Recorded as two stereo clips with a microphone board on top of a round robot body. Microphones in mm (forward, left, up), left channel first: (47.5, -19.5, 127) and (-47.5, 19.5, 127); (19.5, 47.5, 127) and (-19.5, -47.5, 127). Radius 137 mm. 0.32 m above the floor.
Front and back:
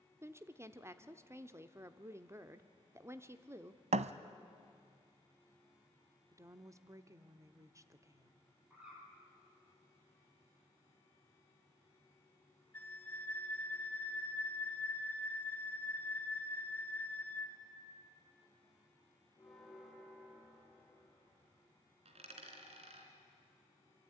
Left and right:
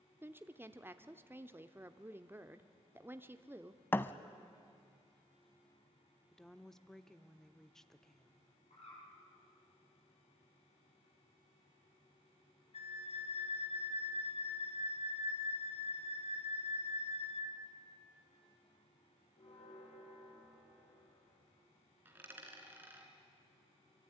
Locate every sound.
0.2 s a woman speaking: 160° right, 1.0 m
3.9 s a thud: 140° left, 0.5 m
6.3 s a woman speaking: 150° left, 1.0 m
8.7 s a bird: 80° left, 10 m
12.7 s a flute: 50° left, 3 m
19.4 s a bell: 55° left, 7 m
22.1 s a dropped coin: straight behind, 3 m